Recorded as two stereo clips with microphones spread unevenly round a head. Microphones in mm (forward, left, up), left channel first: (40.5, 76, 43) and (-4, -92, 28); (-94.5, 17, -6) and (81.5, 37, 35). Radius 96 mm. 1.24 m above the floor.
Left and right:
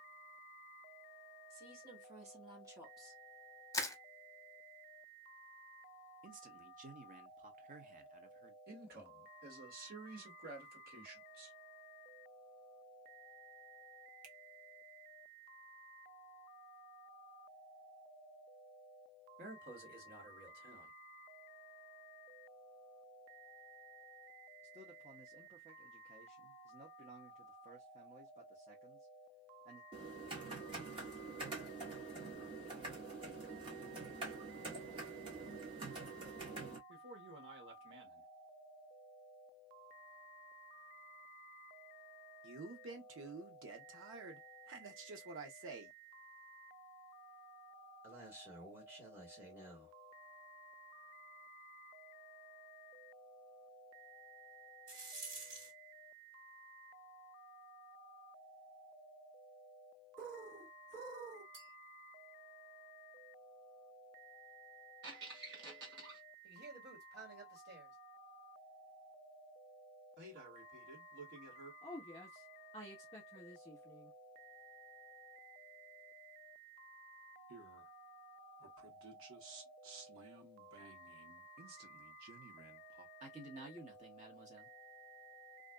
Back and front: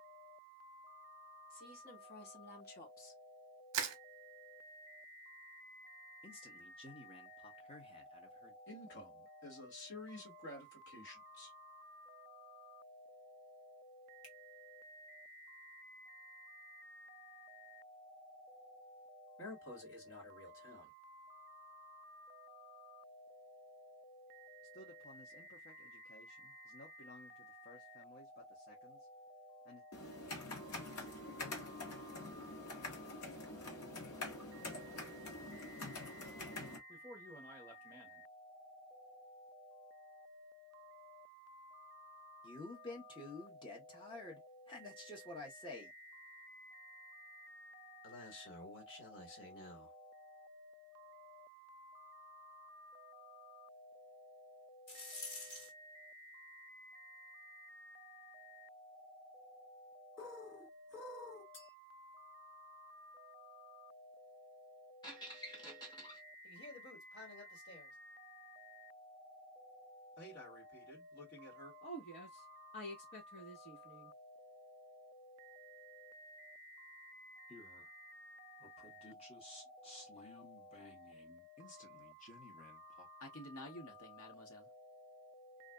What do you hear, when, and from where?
1.5 s a woman speaking: 135° right, 1.8 m; by 3.2 s 155° left, 1.0 m
3.7 s crushing: straight ahead, 0.6 m
6.2 s a man speaking: 130° right, 0.8 m
8.7 s a man speaking: 145° right, 1.7 m
14.2 s a finger snap: 115° right, 0.9 m
19.4 s a man speaking: 145° right, 1.7 m
24.6 s a man speaking: 155° right, 0.8 m
29.9 s typing on a keyboard: 170° right, 1.0 m
36.9 s a man speaking: 95° right, 1.1 m
42.4 s a man speaking: 105° right, 1.0 m
48.0 s a man speaking: 175° left, 1.4 m
54.9 s a rattle: 135° right, 2.0 m
60.2 s a bird: 80° right, 1.9 m
61.5 s a clink: 145° right, 1.8 m
65.0 s a squeak: 95° right, 1.3 m
66.4 s a man speaking: 140° right, 1.8 m
70.2 s a man speaking: 135° right, 1.7 m
71.8 s a woman speaking: 150° left, 1.3 m
77.5 s a man speaking: 110° right, 1.2 m
81.6 s a man speaking: 130° right, 0.9 m
83.2 s a man speaking: 160° right, 1.1 m